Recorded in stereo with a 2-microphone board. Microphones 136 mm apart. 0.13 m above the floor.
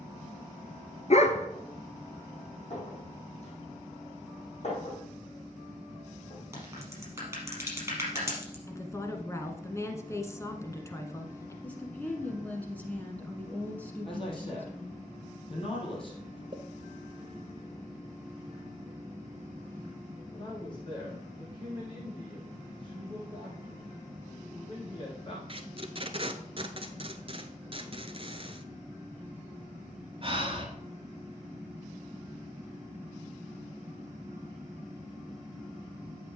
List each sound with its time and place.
1.1 s a dog barking: 55° left (ahead or behind), 1.0 m
2.7 s a clink: 55° left (ahead or behind), 4 m
6.5 s a crack: 20° right (ahead or behind), 4 m
8.7 s a woman speaking: 20° left (ahead or behind), 1.1 m
11.6 s a woman speaking: 10° left (ahead or behind), 1.1 m
14.1 s a man speaking: 40° left (ahead or behind), 3.5 m
16.5 s a pop: 40° right (ahead or behind), 0.6 m
20.3 s a man speaking: 35° left (ahead or behind), 6 m
25.5 s tape being pulled: 40° right (ahead or behind), 0.6 m
30.2 s breathing: 40° right (ahead or behind), 1.6 m